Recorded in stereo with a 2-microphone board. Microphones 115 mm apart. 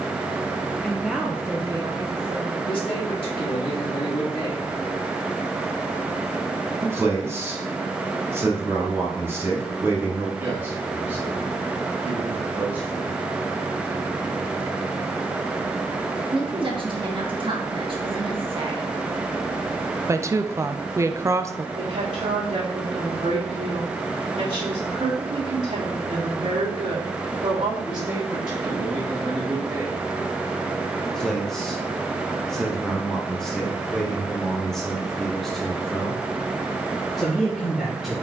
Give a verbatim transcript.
And now for the this day particularly is a very good day. Place, said the brown walking stick, waving her. Yes. The conduction today not to talk much wasn't necessary. By two o'clock, we had crossed the... It had turned everything a great deal, and she was perfectly contented and very good. For one of this day particularly was a very good day. Place, said the brown walking stick, waving her long and silky feelers to and fro. So he had come back to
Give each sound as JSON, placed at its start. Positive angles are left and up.
{"t": 0.8, "sound": "a woman speaking", "side_deg": 10, "distance_m": 0.6}
{"t": 2.7, "sound": "a man speaking", "side_deg": 50, "distance_m": 3.0}
{"t": 6.8, "sound": "a man speaking", "side_deg": -20, "distance_m": 1.9}
{"t": 10.4, "sound": "a man speaking", "side_deg": -15, "distance_m": 2.0}
{"t": 16.3, "sound": "a woman speaking", "side_deg": -45, "distance_m": 1.6}
{"t": 20.1, "sound": "a woman speaking", "side_deg": -25, "distance_m": 0.5}
{"t": 21.8, "sound": "a woman speaking", "side_deg": -70, "distance_m": 2.5}
{"t": 27.8, "sound": "a man speaking", "side_deg": -10, "distance_m": 3.0}
{"t": 31.1, "sound": "a man speaking", "side_deg": 5, "distance_m": 0.9}
{"t": 37.2, "sound": "a man speaking", "side_deg": 0, "distance_m": 2.0}